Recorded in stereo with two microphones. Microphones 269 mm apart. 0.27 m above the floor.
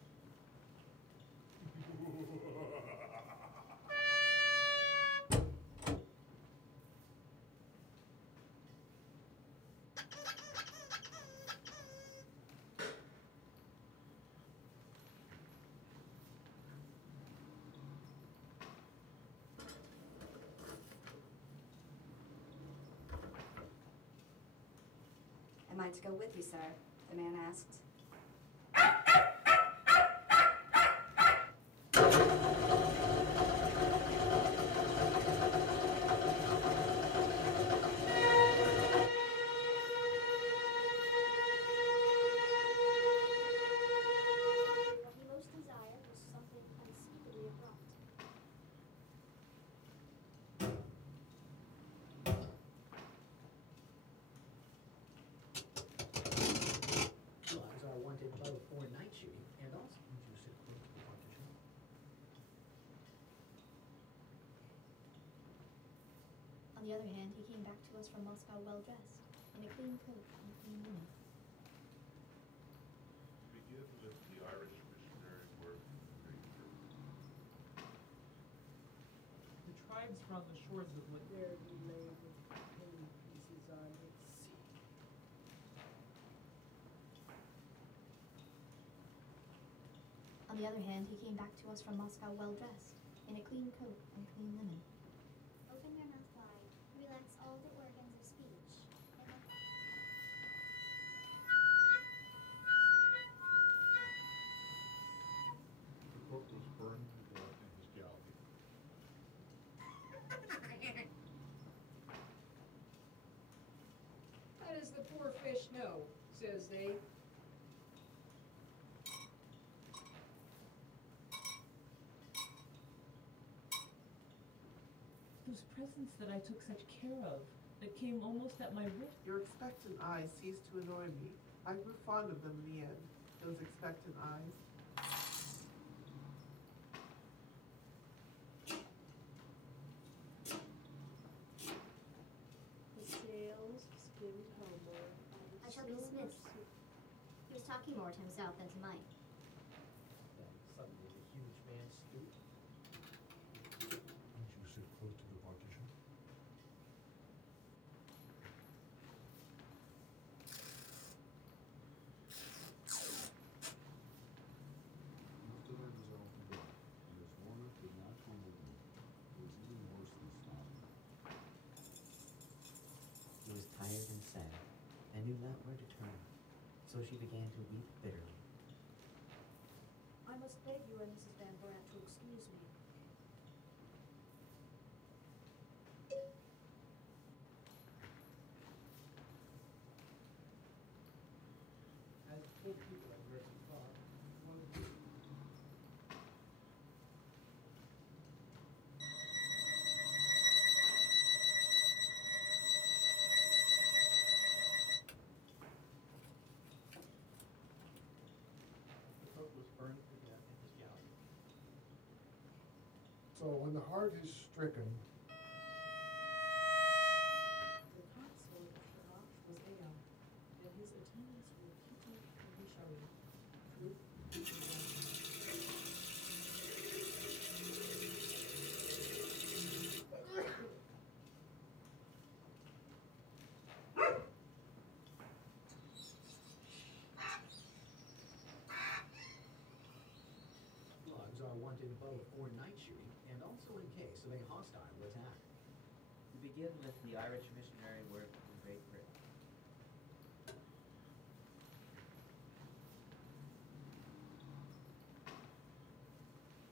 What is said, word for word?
Am I to go with you, sir? The man asked. For night shooting and also just sit close to the partition. On the other hand, he came back to us from Moscow well dressed, in a clean coat and a clean linen. To begin with, the Irish missionaries were the tribes from the shores of Lake. There he lay with painted pieces on its sea. On the other hand, he came back to us from Moscow well dressed, in a clean coat and clean linen. Open your mouth wide, relax all the organs of speech. The book was burned to death in his gallery. How does the poor fish know, says they. Those presents that I took such care of, that came almost at my wrist. Your expectant eyes ceased to annoy me. I grew fond of them in the end, those expectant eyes. The sails skimmed homeward. I shall be dismissed. He was talking more to himself than to Mike. Then suddenly the huge man stooped. You sit close to the partition. After that was all forgotten. His water did not tumble in. It was even worse than stopping. He was tired and sad, and knew not where to turn, so she began to weep bitterly. I must beg you and Missus Van Brandt to excuse me. As poor people at Mercy Farm, one of the Pope was burned to death in his gallery. So when the heart is stricken, the consort of Sherlock was Aeon, and his attendants were Kitty and Bishari. Truth Logs are wanted both for night shooting and also in case of a hostile attack. To begin with the Irish missionary work in Great Britain.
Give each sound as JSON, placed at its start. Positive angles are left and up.
{"t": 1.6, "sound": "laughter", "side_deg": 40, "distance_m": 1.4}
{"t": 3.9, "sound": "a trumpet", "side_deg": 75, "distance_m": 0.9}
{"t": 5.3, "sound": "a door slam", "side_deg": -15, "distance_m": 1.3}
{"t": 10.0, "sound": "a squeak", "side_deg": 10, "distance_m": 0.7}
{"t": 12.8, "sound": "a pop", "side_deg": 45, "distance_m": 1.7}
{"t": 19.6, "sound": "a drawer", "side_deg": -60, "distance_m": 0.6}
{"t": 25.7, "sound": "a woman speaking", "side_deg": -10, "distance_m": 1.8}
{"t": 28.7, "sound": "a dog barking", "side_deg": 45, "distance_m": 0.7}
{"t": 31.9, "sound": "a drill", "side_deg": 35, "distance_m": 1.6}
{"t": 38.1, "sound": "a violin", "side_deg": 55, "distance_m": 1.2}
{"t": 45.0, "sound": "a woman speaking", "side_deg": 20, "distance_m": 1.2}
{"t": 50.6, "sound": "a door slam", "side_deg": -25, "distance_m": 0.9}
{"t": 55.5, "sound": "tape being pulled", "side_deg": 25, "distance_m": 1.5}
{"t": 57.5, "sound": "a man speaking", "side_deg": 30, "distance_m": 1.1}
{"t": 60.1, "sound": "a man speaking", "side_deg": -10, "distance_m": 1.4}
{"t": 66.8, "sound": "a woman speaking", "side_deg": -20, "distance_m": 0.9}
{"t": 73.4, "sound": "a man speaking", "side_deg": 5, "distance_m": 1.2}
{"t": 79.7, "sound": "a woman speaking", "side_deg": 25, "distance_m": 1.1}
{"t": 81.3, "sound": "a woman speaking", "side_deg": 40, "distance_m": 1.3}
{"t": 84.2, "sound": "whispering", "side_deg": 10, "distance_m": 0.9}
{"t": 90.5, "sound": "a woman speaking", "side_deg": 10, "distance_m": 1.0}
{"t": 95.7, "sound": "a woman speaking", "side_deg": 10, "distance_m": 1.8}
{"t": 99.5, "sound": "a flute", "side_deg": -35, "distance_m": 0.9}
{"t": 106.1, "sound": "a man speaking", "side_deg": 20, "distance_m": 1.4}
{"t": 109.8, "sound": "laughter", "side_deg": 35, "distance_m": 1.9}
{"t": 114.6, "sound": "a woman speaking", "side_deg": 35, "distance_m": 1.8}
{"t": 119.0, "sound": "cutlery clinking", "side_deg": 0, "distance_m": 1.4}
{"t": 125.5, "sound": "a woman speaking", "side_deg": 45, "distance_m": 1.8}
{"t": 129.2, "sound": "a woman speaking", "side_deg": 20, "distance_m": 1.7}
{"t": 135.0, "sound": "a dropped coin", "side_deg": 20, "distance_m": 0.8}
{"t": 138.7, "sound": "chopping", "side_deg": 25, "distance_m": 1.0}
{"t": 142.9, "sound": "a woman speaking", "side_deg": -25, "distance_m": 1.5}
{"t": 145.6, "sound": "a woman speaking", "side_deg": -10, "distance_m": 1.6}
{"t": 150.3, "sound": "a man speaking", "side_deg": 20, "distance_m": 1.3}
{"t": 152.8, "sound": "typing on a keyboard", "side_deg": -15, "distance_m": 1.5}
{"t": 154.3, "sound": "a man speaking", "side_deg": 5, "distance_m": 1.1}
{"t": 160.5, "sound": "tape being pulled", "side_deg": 45, "distance_m": 0.7}
{"t": 165.4, "sound": "a man speaking", "side_deg": 10, "distance_m": 1.7}
{"t": 171.8, "sound": "a dropped coin", "side_deg": 15, "distance_m": 1.2}
{"t": 173.4, "sound": "a man speaking", "side_deg": -20, "distance_m": 1.1}
{"t": 180.3, "sound": "a woman speaking", "side_deg": 20, "distance_m": 1.4}
{"t": 186.1, "sound": "a cowbell", "side_deg": -30, "distance_m": 1.0}
{"t": 192.3, "sound": "a man speaking", "side_deg": -45, "distance_m": 1.2}
{"t": 194.7, "sound": "a whoosh", "side_deg": -35, "distance_m": 0.6}
{"t": 199.0, "sound": "a violin", "side_deg": 0, "distance_m": 1.3}
{"t": 205.1, "sound": "a clink", "side_deg": -25, "distance_m": 1.0}
{"t": 209.2, "sound": "a man speaking", "side_deg": -20, "distance_m": 1.1}
{"t": 213.3, "sound": "a man speaking", "side_deg": -25, "distance_m": 1.1}
{"t": 215.3, "sound": "a violin", "side_deg": -75, "distance_m": 0.6}
{"t": 217.9, "sound": "a woman speaking", "side_deg": -5, "distance_m": 1.4}
{"t": 224.2, "sound": "a running tap", "side_deg": -25, "distance_m": 0.8}
{"t": 230.1, "sound": "a sneeze", "side_deg": 25, "distance_m": 1.5}
{"t": 234.0, "sound": "a dog barking", "side_deg": 65, "distance_m": 0.6}
{"t": 235.7, "sound": "a bird", "side_deg": -70, "distance_m": 0.7}
{"t": 241.1, "sound": "a man speaking", "side_deg": 25, "distance_m": 1.1}
{"t": 246.3, "sound": "a man speaking", "side_deg": -10, "distance_m": 1.8}
{"t": 250.5, "sound": "tapping", "side_deg": 35, "distance_m": 0.9}